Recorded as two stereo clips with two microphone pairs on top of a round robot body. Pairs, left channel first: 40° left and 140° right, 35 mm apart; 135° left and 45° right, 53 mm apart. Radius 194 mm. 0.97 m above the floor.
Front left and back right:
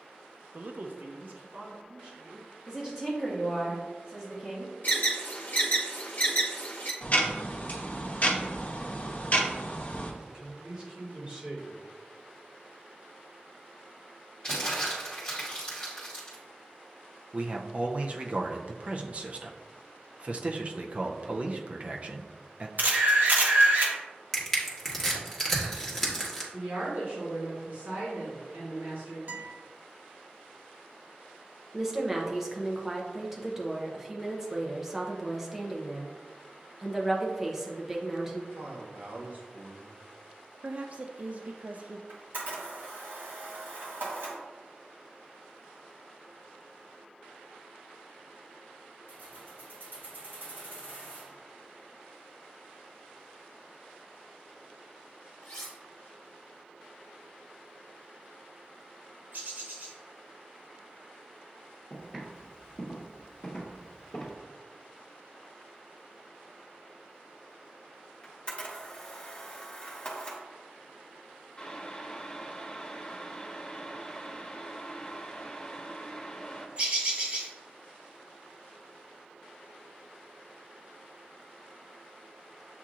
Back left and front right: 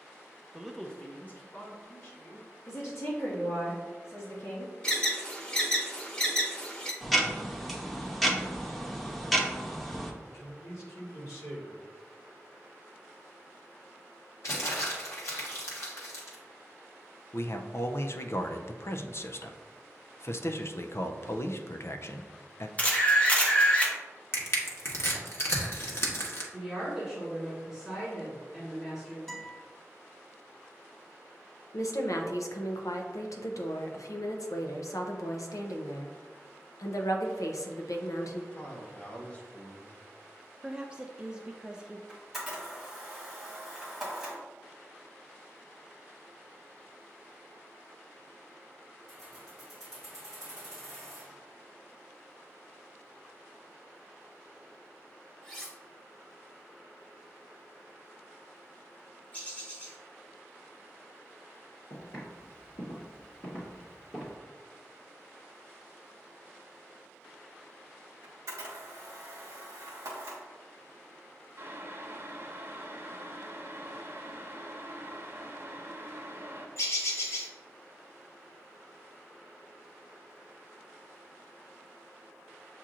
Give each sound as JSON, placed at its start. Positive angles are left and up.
{"t": 0.5, "sound": "a man speaking", "azimuth_deg": -120, "distance_m": 0.6}
{"t": 2.7, "sound": "a woman speaking", "azimuth_deg": 160, "distance_m": 1.5}
{"t": 4.8, "sound": "an alarm", "azimuth_deg": 65, "distance_m": 1.0}
{"t": 7.0, "sound": "ticking", "azimuth_deg": 50, "distance_m": 0.9}
{"t": 10.2, "sound": "a man speaking", "azimuth_deg": 155, "distance_m": 1.7}
{"t": 14.4, "sound": "crumpling", "azimuth_deg": 105, "distance_m": 1.3}
{"t": 17.3, "sound": "a man speaking", "azimuth_deg": 165, "distance_m": 0.5}
{"t": 22.8, "sound": "a camera shutter", "azimuth_deg": -165, "distance_m": 1.1}
{"t": 24.3, "sound": "crushing", "azimuth_deg": 115, "distance_m": 1.3}
{"t": 26.5, "sound": "a woman speaking", "azimuth_deg": -130, "distance_m": 1.8}
{"t": 29.3, "sound": "a guitar", "azimuth_deg": -145, "distance_m": 1.1}
{"t": 31.7, "sound": "a woman speaking", "azimuth_deg": 135, "distance_m": 0.6}
{"t": 38.5, "sound": "a man speaking", "azimuth_deg": -160, "distance_m": 1.0}
{"t": 40.6, "sound": "a woman speaking", "azimuth_deg": -115, "distance_m": 0.5}
{"t": 42.1, "sound": "a camera shutter", "azimuth_deg": -135, "distance_m": 1.7}
{"t": 49.1, "sound": "keys jangling", "azimuth_deg": -140, "distance_m": 1.9}
{"t": 55.4, "sound": "cutlery clinking", "azimuth_deg": 60, "distance_m": 1.2}
{"t": 59.3, "sound": "a bird", "azimuth_deg": -165, "distance_m": 1.8}
{"t": 61.9, "sound": "footsteps", "azimuth_deg": 145, "distance_m": 1.7}
{"t": 68.2, "sound": "a camera shutter", "azimuth_deg": -25, "distance_m": 0.7}
{"t": 71.6, "sound": "boiling", "azimuth_deg": -10, "distance_m": 1.0}
{"t": 76.8, "sound": "a bird", "azimuth_deg": 165, "distance_m": 1.1}